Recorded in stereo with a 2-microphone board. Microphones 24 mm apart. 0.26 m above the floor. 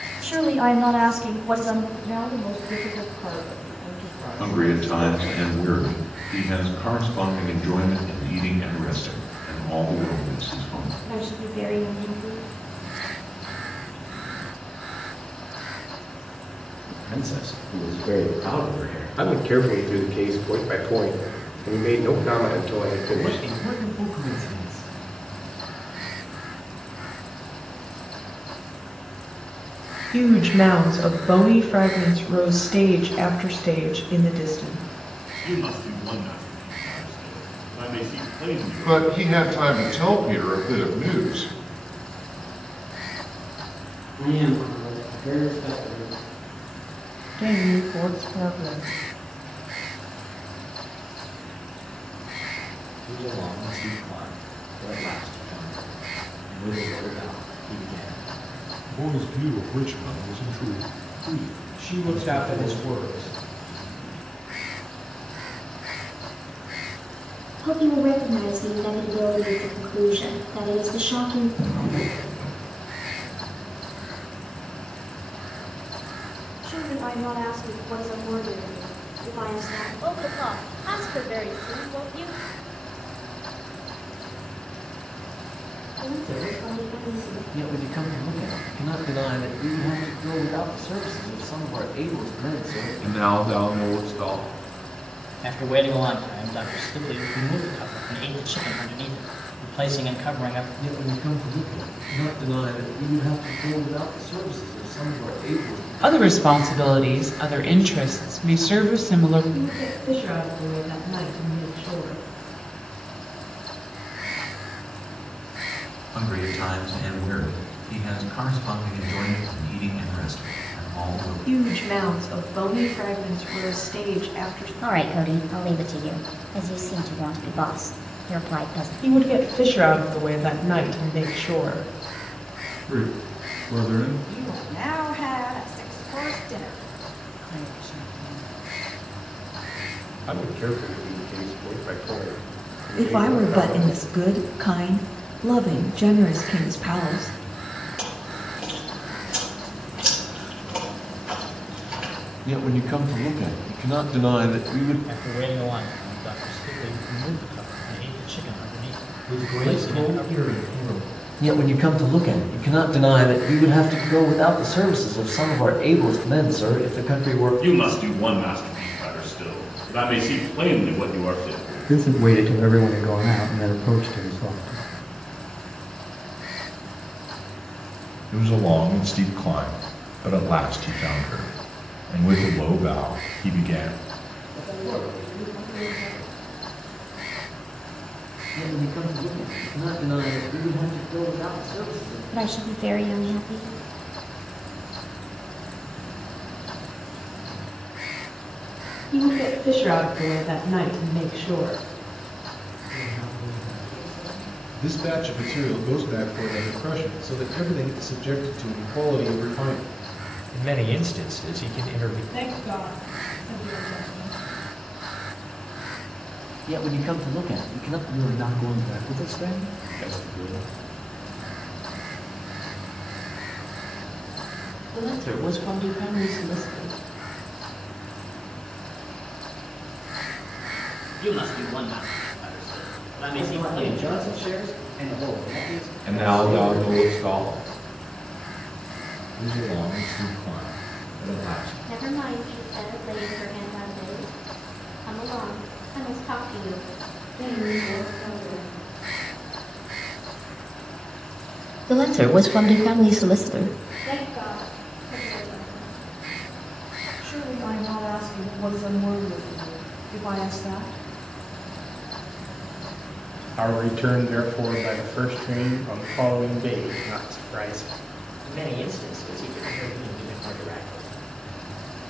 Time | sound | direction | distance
0.2 | a woman speaking | 30° right (ahead or behind) | 1.2 m
1.9 | a woman speaking | 15° right (ahead or behind) | 2.5 m
4.4 | a man speaking | 70° left (ahead or behind) | 3.5 m
11.1 | a woman speaking | 10° left (ahead or behind) | 4.5 m
16.9 | a man speaking | 15° left (ahead or behind) | 4 m
19.2 | a man speaking | 30° left (ahead or behind) | 2.5 m
23.2 | a man speaking | centre (ahead or behind) | 1.9 m
30.1 | a woman speaking | 15° left (ahead or behind) | 1.1 m
35.4 | a man speaking | 40° right (ahead or behind) | 3 m
38.9 | a man speaking | 25° right (ahead or behind) | 2 m
44.2 | a man speaking | 55° left (ahead or behind) | 4.5 m
47.4 | a woman speaking | 25° right (ahead or behind) | 1.2 m
53.1 | a man speaking | 5° right (ahead or behind) | 4.5 m
58.9 | a man speaking | 35° right (ahead or behind) | 1.3 m
61.8 | a woman speaking | 10° left (ahead or behind) | 1.2 m
67.6 | a woman speaking | 50° right (ahead or behind) | 3.5 m
71.6 | a drawer | 85° left | 4.5 m
76.6 | a woman speaking | 25° left (ahead or behind) | 5 m
80.0 | a woman speaking | 15° left (ahead or behind) | 0.9 m
86.0 | a woman speaking | 55° right (ahead or behind) | 1.9 m
87.5 | a man speaking | 45° left (ahead or behind) | 1.8 m
93.0 | a man speaking | 5° right (ahead or behind) | 1.9 m
95.4 | a man speaking | 30° left (ahead or behind) | 1.5 m
100.8 | a man speaking | 20° left (ahead or behind) | 3 m
106.0 | a woman speaking | 15° right (ahead or behind) | 1.0 m
109.5 | a woman speaking | 50° right (ahead or behind) | 2.5 m
116.1 | a man speaking | 40° left (ahead or behind) | 3 m
121.5 | a woman speaking | 45° left (ahead or behind) | 1.8 m
124.8 | a woman speaking | 5° left (ahead or behind) | 0.9 m
129.0 | a woman speaking | 20° left (ahead or behind) | 1.5 m
132.9 | a man speaking | 55° right (ahead or behind) | 3 m
134.3 | a woman speaking | 50° left (ahead or behind) | 1.7 m
140.3 | a man speaking | 25° right (ahead or behind) | 1.3 m
143.0 | a woman speaking | 25° right (ahead or behind) | 1.0 m
148.0 | chewing | 25° right (ahead or behind) | 4 m
152.4 | a man speaking | 35° right (ahead or behind) | 1.1 m
155.1 | a man speaking | 15° right (ahead or behind) | 1.0 m
159.3 | a man speaking | 45° right (ahead or behind) | 1.9 m
161.4 | a man speaking | 30° left (ahead or behind) | 1.7 m
167.6 | a man speaking | 70° left (ahead or behind) | 3.5 m
171.9 | a man speaking | 40° left (ahead or behind) | 1.3 m
178.3 | a man speaking | 20° left (ahead or behind) | 1.2 m
184.5 | a man speaking | 25° left (ahead or behind) | 2.5 m
188.6 | a man speaking | 45° right (ahead or behind) | 2.5 m
192.3 | a woman speaking | 20° right (ahead or behind) | 1.2 m
199.1 | a woman speaking | 25° left (ahead or behind) | 1.8 m
202.8 | a man speaking | 65° left (ahead or behind) | 5 m
204.7 | a man speaking | 10° left (ahead or behind) | 1.7 m
210.5 | a man speaking | 20° left (ahead or behind) | 1.0 m
212.3 | a woman speaking | 75° left (ahead or behind) | 4 m
216.7 | a man speaking | 45° right (ahead or behind) | 1.2 m
218.1 | a man speaking | 40° left (ahead or behind) | 2.5 m
224.9 | a woman speaking | 35° left (ahead or behind) | 1.9 m
231.2 | a man speaking | 60° left (ahead or behind) | 2.5 m
233.3 | a man speaking | 10° right (ahead or behind) | 3.5 m
236.1 | a man speaking | 45° right (ahead or behind) | 2 m
239.4 | a man speaking | 45° left (ahead or behind) | 4.5 m
241.9 | a woman speaking | 30° left (ahead or behind) | 2 m
247.4 | a woman speaking | 65° left (ahead or behind) | 4 m
251.9 | a woman speaking | 20° right (ahead or behind) | 0.9 m
254.1 | a woman speaking | 70° left (ahead or behind) | 4 m
257.2 | a woman speaking | 30° left (ahead or behind) | 1.5 m
263.6 | a man speaking | 35° right (ahead or behind) | 1.2 m
268.4 | a man speaking | 5° left (ahead or behind) | 5 m